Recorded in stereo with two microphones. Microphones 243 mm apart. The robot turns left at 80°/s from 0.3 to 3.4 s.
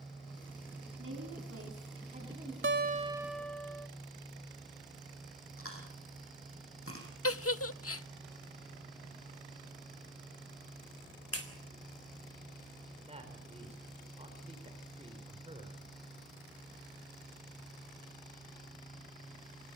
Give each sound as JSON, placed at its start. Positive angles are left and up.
{"t": 1.0, "sound": "a woman speaking", "azimuth_deg": -55, "distance_m": 9.5}
{"t": 2.6, "sound": "a guitar", "azimuth_deg": -125, "distance_m": 1.3}
{"t": 5.6, "sound": "chewing", "side_deg": 65, "distance_m": 6.5}
{"t": 7.2, "sound": "a giggle", "side_deg": 70, "distance_m": 0.5}
{"t": 11.3, "sound": "a clap", "side_deg": 75, "distance_m": 3.5}
{"t": 13.1, "sound": "a man speaking", "side_deg": -25, "distance_m": 4.0}